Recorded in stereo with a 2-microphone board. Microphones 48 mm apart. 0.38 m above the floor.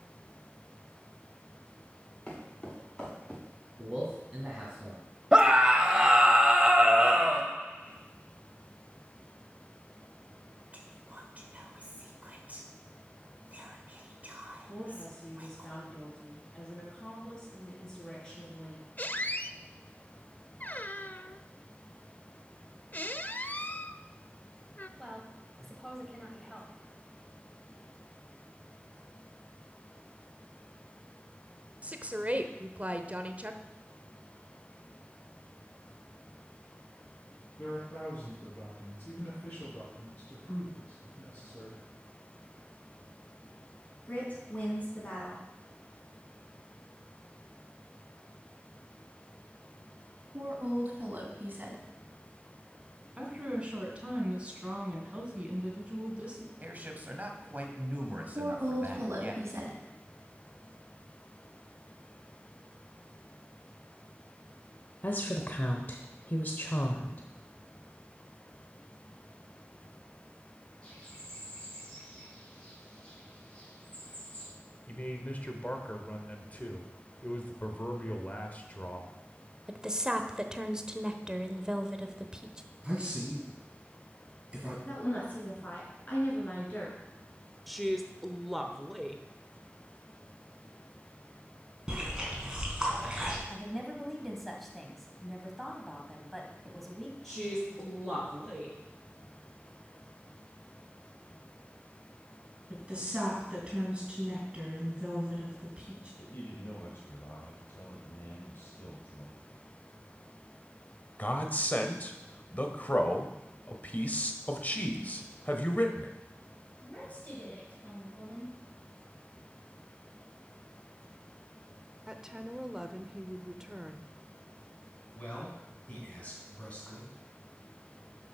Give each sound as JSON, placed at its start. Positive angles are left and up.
{"t": 2.3, "sound": "footsteps", "side_deg": 20, "distance_m": 6.5}
{"t": 3.8, "sound": "a man speaking", "side_deg": -5, "distance_m": 3.0}
{"t": 5.3, "sound": "a scream", "side_deg": -15, "distance_m": 1.4}
{"t": 10.7, "sound": "whispering", "side_deg": -35, "distance_m": 1.6}
{"t": 14.7, "sound": "a woman speaking", "side_deg": 15, "distance_m": 5.0}
{"t": 19.0, "sound": "a squeak", "side_deg": 35, "distance_m": 0.5}
{"t": 25.0, "sound": "a woman speaking", "side_deg": 5, "distance_m": 2.0}
{"t": 31.8, "sound": "a woman speaking", "side_deg": -35, "distance_m": 0.9}
{"t": 37.6, "sound": "a man speaking", "side_deg": 25, "distance_m": 5.0}
{"t": 44.1, "sound": "a woman speaking", "side_deg": 35, "distance_m": 3.5}
{"t": 50.3, "sound": "a woman speaking", "side_deg": -40, "distance_m": 2.5}
{"t": 53.2, "sound": "a woman speaking", "side_deg": -25, "distance_m": 2.5}
{"t": 56.6, "sound": "a man speaking", "side_deg": -35, "distance_m": 1.7}
{"t": 58.4, "sound": "a woman speaking", "side_deg": -70, "distance_m": 2.0}
{"t": 65.0, "sound": "a woman speaking", "side_deg": 40, "distance_m": 1.0}
{"t": 70.8, "sound": "a bird", "side_deg": 15, "distance_m": 6.0}
{"t": 74.9, "sound": "a man speaking", "side_deg": 30, "distance_m": 1.3}
{"t": 79.7, "sound": "a woman speaking", "side_deg": -15, "distance_m": 1.0}
{"t": 82.8, "sound": "a man speaking", "side_deg": -25, "distance_m": 6.0}
{"t": 84.9, "sound": "a woman speaking", "side_deg": 35, "distance_m": 4.0}
{"t": 87.7, "sound": "a woman speaking", "side_deg": 0, "distance_m": 0.9}
{"t": 91.9, "sound": "chewing", "side_deg": -15, "distance_m": 3.0}
{"t": 93.5, "sound": "a woman speaking", "side_deg": 5, "distance_m": 2.5}
{"t": 97.2, "sound": "a woman speaking", "side_deg": 10, "distance_m": 6.0}
{"t": 102.7, "sound": "a woman speaking", "side_deg": -20, "distance_m": 6.0}
{"t": 106.2, "sound": "a man speaking", "side_deg": 50, "distance_m": 2.0}
{"t": 111.2, "sound": "a man speaking", "side_deg": 35, "distance_m": 1.3}
{"t": 116.8, "sound": "a woman speaking", "side_deg": 25, "distance_m": 7.0}
{"t": 122.1, "sound": "a woman speaking", "side_deg": -15, "distance_m": 0.8}
{"t": 125.1, "sound": "a man speaking", "side_deg": 30, "distance_m": 3.5}